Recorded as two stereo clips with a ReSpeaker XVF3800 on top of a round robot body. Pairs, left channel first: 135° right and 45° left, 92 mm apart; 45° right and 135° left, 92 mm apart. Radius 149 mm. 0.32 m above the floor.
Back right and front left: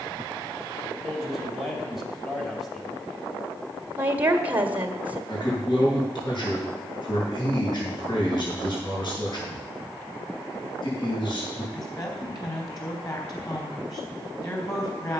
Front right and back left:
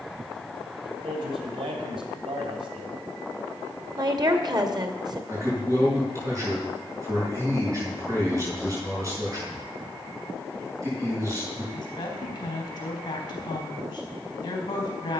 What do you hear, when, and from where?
1.0 s a man speaking: 135° left, 3 m
4.0 s a woman speaking: 110° left, 1.7 m
5.3 s a man speaking: 170° right, 7 m
11.7 s a woman speaking: 85° right, 4 m